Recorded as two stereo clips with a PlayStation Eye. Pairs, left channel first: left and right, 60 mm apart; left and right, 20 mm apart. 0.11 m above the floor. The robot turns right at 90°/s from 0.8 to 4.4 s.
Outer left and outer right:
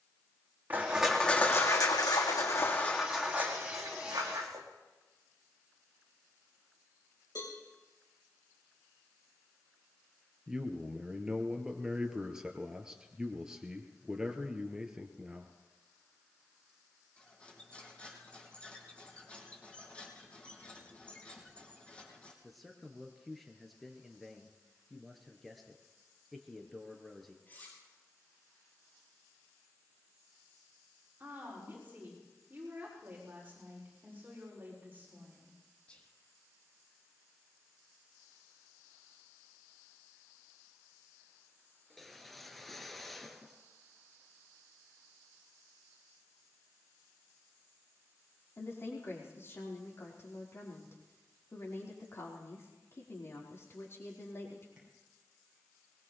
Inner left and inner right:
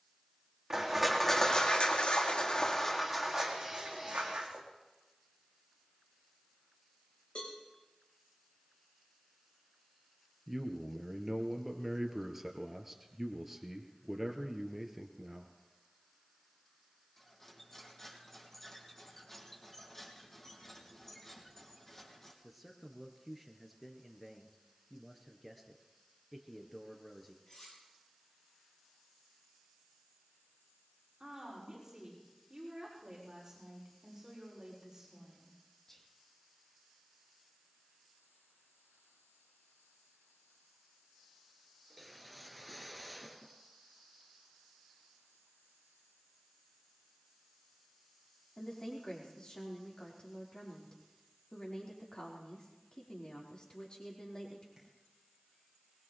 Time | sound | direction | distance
0.7 | crushing | 25° right | 3 m
7.3 | a cowbell | 80° left | 4 m
10.5 | a man speaking | 10° right (ahead or behind) | 1.8 m
17.2 | cutlery clinking | 20° left (ahead or behind) | 3 m
22.4 | a man speaking | centre (ahead or behind) | 1.5 m
27.5 | cutlery clinking | 30° left (ahead or behind) | 8 m
31.2 | a woman speaking | 30° right (ahead or behind) | 7 m
35.9 | whispering | 20° left (ahead or behind) | 3.5 m
41.9 | a whoosh | centre (ahead or behind) | 1.1 m
48.6 | a woman speaking | 40° left (ahead or behind) | 4.5 m
54.8 | tapping | 15° right (ahead or behind) | 8 m